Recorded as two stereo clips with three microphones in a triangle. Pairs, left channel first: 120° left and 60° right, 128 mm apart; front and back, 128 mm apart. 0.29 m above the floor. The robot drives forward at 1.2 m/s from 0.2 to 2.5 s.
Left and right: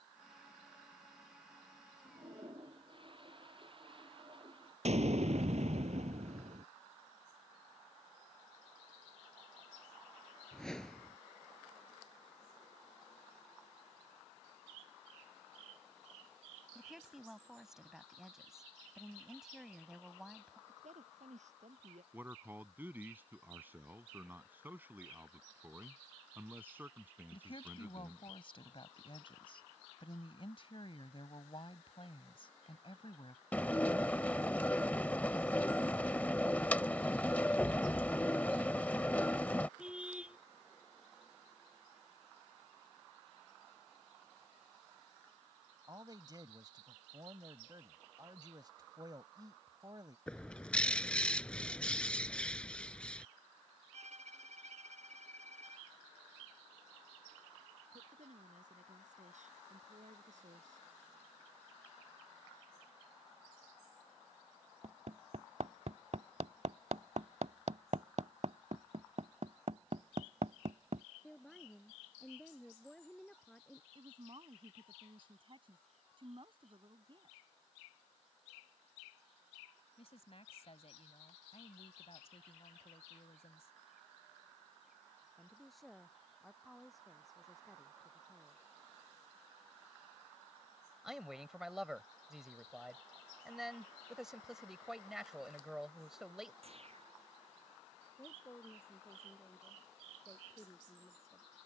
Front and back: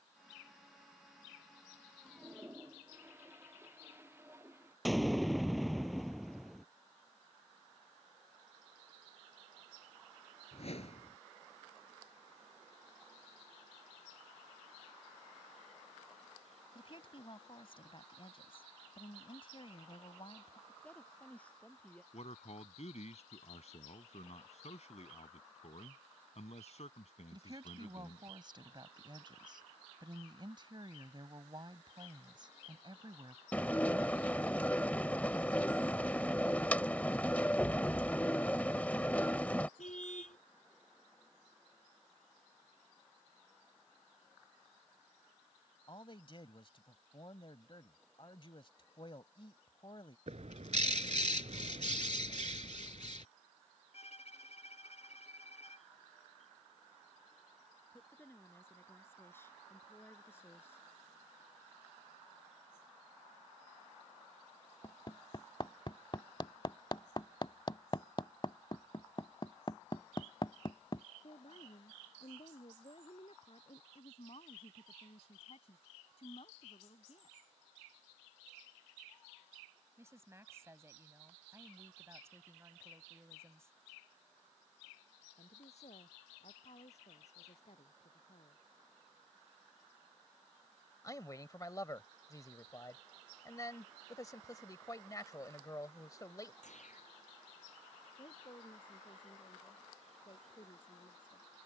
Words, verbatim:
It appeared to be well forested about the edges, but in the interior there were wide... It's got a funny stump here. What are called duties to ourselves are not socially obligatory unless circumstances render them... It appeared to be well forested about the edges, but in the interior there were wide plains, and everywhere... All they did was to perform their dirty, arduous toil, eat poorly. Put the bananas in a glass dish and pour over the sauce. We'll buy him, and then we'll boil him in a pot, and it was Molly who put the finishing touches to most of the little gifts. Missus Max says it, you know. I am weak about taking on colloquialisms. And to be sure, Aunt Polly's face was a study to behold. I am waiting for my lover, Zizi replied. And then, with a simplicity quite natural in a girl who was so late... Great boldness in facing danger, great prudence in the midst of it.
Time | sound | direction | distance
2.0 | a toilet flushing | 105° right | ?
4.8 | an explosion | 90° right | ?
10.5 | a whoosh | 35° left | ?
16.8 | a woman speaking | 25° left | ?
20.7 | a woman speaking | 80° right | ?
22.1 | a man speaking | 10° left | ?
27.3 | a woman speaking | 140° left | ?
33.5 | dishes clattering | 60° left | ?
39.8 | a car horn | 20° left | ?
45.9 | a man speaking | 20° right | ?
50.3 | a bird | 160° right | ?
53.9 | a violin | 35° right | ?
57.9 | a woman speaking | 70° right | ?
64.8 | hammering | 45° right | ?
71.2 | a woman speaking | 35° left | ?
74.0 | a woman speaking | 20° right | ?
80.0 | a woman speaking | 115° left | ?
85.4 | a woman speaking | 30° left | ?
91.0 | a man speaking | 20° left | ?
96.6 | a whoosh | 20° right | ?
98.2 | a woman speaking | 50° left | ?